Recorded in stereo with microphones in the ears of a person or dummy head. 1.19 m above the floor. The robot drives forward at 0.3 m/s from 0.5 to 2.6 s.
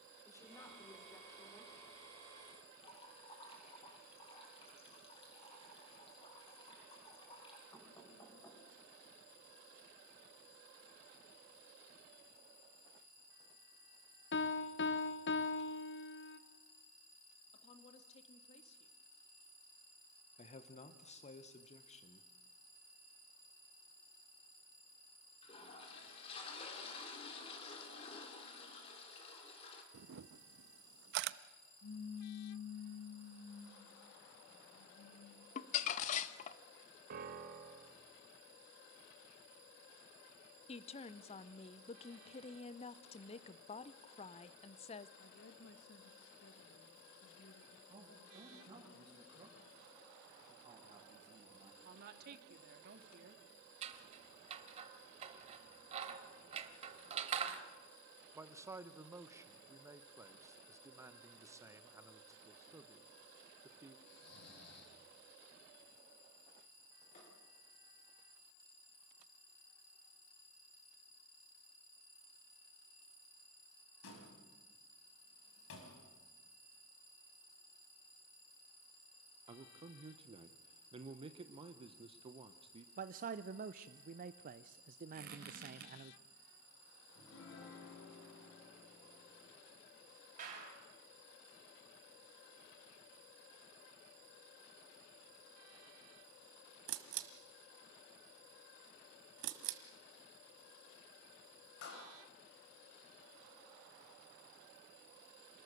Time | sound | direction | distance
0.2 | a woman speaking | 20° left (ahead or behind) | 4.5 m
2.8 | dripping | 35° left (ahead or behind) | 6 m
7.7 | knocking | 20° left (ahead or behind) | 6 m
14.3 | a piano | 60° left (ahead or behind) | 1.2 m
17.5 | a woman speaking | 35° left (ahead or behind) | 1.8 m
20.4 | a man speaking | 35° left (ahead or behind) | 1.2 m
25.4 | a toilet flushing | 30° left (ahead or behind) | 4 m
29.9 | a camera shutter | 60° right (ahead or behind) | 0.7 m
31.8 | a pop | 55° left (ahead or behind) | 1.5 m
35.5 | crumpling | 40° left (ahead or behind) | 1.0 m
37.1 | a piano | 50° right (ahead or behind) | 1.6 m
40.7 | a woman speaking | 35° left (ahead or behind) | 0.7 m
45.2 | a woman speaking | 65° left (ahead or behind) | 1.6 m
47.9 | a man speaking | 25° right (ahead or behind) | 6 m
51.8 | a woman speaking | 55° right (ahead or behind) | 1.8 m
53.8 | scissors | 40° right (ahead or behind) | 1.8 m
58.4 | a man speaking | 15° right (ahead or behind) | 0.9 m
64.1 | snoring | 60° left (ahead or behind) | 7 m
67.1 | a thud | 35° left (ahead or behind) | 9 m
74.0 | a door slam | 75° left (ahead or behind) | 5 m
79.5 | a man speaking | 25° right (ahead or behind) | 0.7 m
83.0 | a man speaking | 35° right (ahead or behind) | 0.5 m
85.1 | a squeak | 50° right (ahead or behind) | 3.5 m
87.2 | a piano | 75° left (ahead or behind) | 7 m
90.4 | a clap | 45° right (ahead or behind) | 7.5 m
96.9 | a camera shutter | 65° right (ahead or behind) | 2 m
101.8 | a clap | 70° left (ahead or behind) | 4.5 m